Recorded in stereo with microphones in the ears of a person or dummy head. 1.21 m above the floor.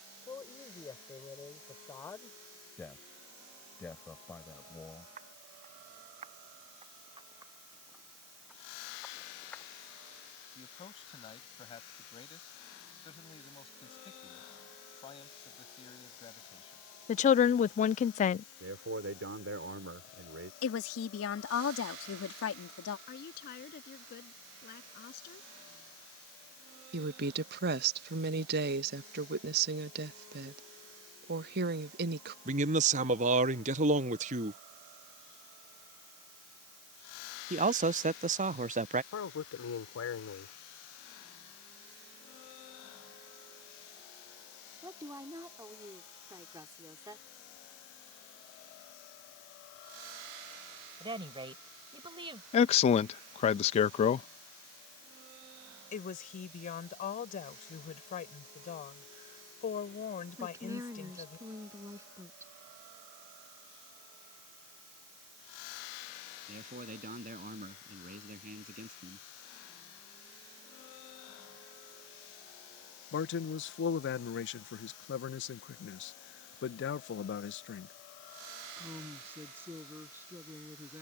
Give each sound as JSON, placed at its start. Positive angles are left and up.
{"t": 0.1, "sound": "a man speaking", "side_deg": 10}
{"t": 2.8, "sound": "a man speaking", "side_deg": 10}
{"t": 5.2, "sound": "footsteps", "side_deg": -45}
{"t": 10.6, "sound": "a man speaking", "side_deg": 25}
{"t": 17.1, "sound": "a woman speaking", "side_deg": 35}
{"t": 18.6, "sound": "a man speaking", "side_deg": -60}
{"t": 20.6, "sound": "a woman speaking", "side_deg": 70}
{"t": 23.1, "sound": "a woman speaking", "side_deg": 60}
{"t": 26.9, "sound": "a woman speaking", "side_deg": -55}
{"t": 32.5, "sound": "a man speaking", "side_deg": -40}
{"t": 37.5, "sound": "a man speaking", "side_deg": -35}
{"t": 39.1, "sound": "a man speaking", "side_deg": 70}
{"t": 44.8, "sound": "a woman speaking", "side_deg": -20}
{"t": 51.0, "sound": "a woman speaking", "side_deg": -30}
{"t": 52.5, "sound": "a man speaking", "side_deg": 40}
{"t": 55.9, "sound": "a woman speaking", "side_deg": 40}
{"t": 60.4, "sound": "a woman speaking", "side_deg": -15}
{"t": 66.5, "sound": "a man speaking", "side_deg": -45}
{"t": 73.1, "sound": "a man speaking", "side_deg": 55}
{"t": 78.8, "sound": "a woman speaking", "side_deg": -10}